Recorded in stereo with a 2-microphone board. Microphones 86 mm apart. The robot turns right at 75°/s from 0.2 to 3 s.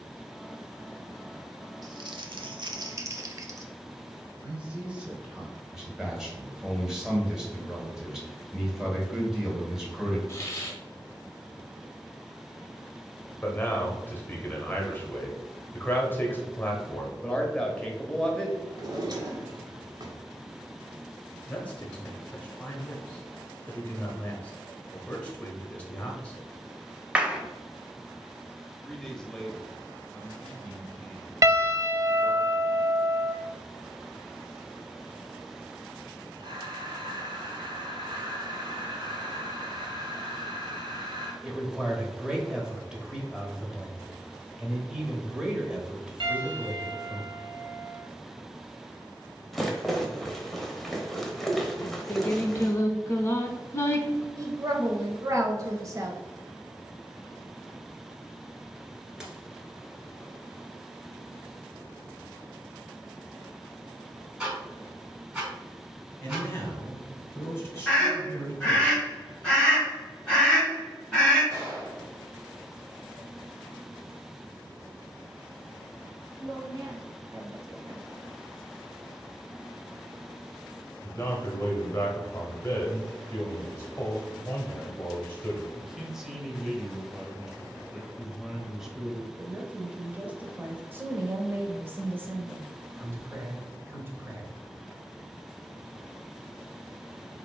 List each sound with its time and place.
1.8 s crumpling: 130° right, 0.6 m; by 3.7 s 40° right, 0.6 m
4.4 s a man speaking: 15° right (ahead or behind), 1.6 m
5.7 s a man speaking: 10° right (ahead or behind), 1.8 m
10.3 s a hiss: 35° left (ahead or behind), 0.8 m
13.4 s a man speaking: 25° left (ahead or behind), 1.0 m
17.2 s a man speaking: 10° left (ahead or behind), 0.9 m
18.7 s a drawer: 50° right (ahead or behind), 1.3 m
21.5 s a man speaking: 15° left (ahead or behind), 0.9 m
27.1 s a clap: 15° right (ahead or behind), 0.8 m
28.8 s a man speaking: 5° left (ahead or behind), 0.9 m
31.4 s a piano: 45° right (ahead or behind), 0.5 m
36.4 s breathing: 65° right (ahead or behind), 1.4 m
41.4 s a man speaking: 10° right (ahead or behind), 1.0 m
46.2 s a piano: 70° right (ahead or behind), 1.2 m
49.5 s a rattle: centre (ahead or behind), 0.8 m
51.8 s singing: 30° left (ahead or behind), 0.6 m
54.4 s a woman speaking: 40° right (ahead or behind), 1.1 m
59.2 s a dropped coin: 10° right (ahead or behind), 1.2 m
64.4 s ticking: 10° right (ahead or behind), 2 m
66.2 s a man speaking: 25° left (ahead or behind), 1.5 m
67.9 s a scream: 10° left (ahead or behind), 2 m
71.5 s a gunshot: 40° right (ahead or behind), 1.9 m
76.4 s a woman speaking: 40° right (ahead or behind), 1.7 m
81.0 s a man speaking: 30° left (ahead or behind), 1.0 m
85.7 s a man speaking: 5° right (ahead or behind), 1.0 m
89.4 s a woman speaking: 20° right (ahead or behind), 0.9 m
90.9 s a woman speaking: 25° right (ahead or behind), 1.0 m
93.0 s a man speaking: 25° right (ahead or behind), 0.9 m